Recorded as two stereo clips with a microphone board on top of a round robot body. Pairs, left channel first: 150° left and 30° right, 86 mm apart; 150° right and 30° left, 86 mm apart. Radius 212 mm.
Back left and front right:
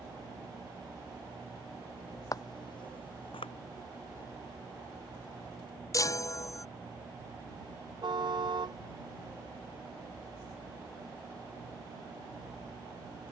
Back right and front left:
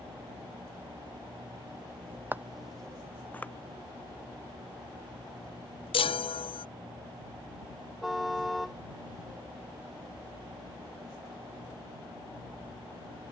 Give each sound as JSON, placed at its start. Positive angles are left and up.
{"t": 2.3, "sound": "footsteps", "azimuth_deg": 100}
{"t": 5.9, "sound": "a chime", "azimuth_deg": -160}
{"t": 8.0, "sound": "a car horn", "azimuth_deg": -60}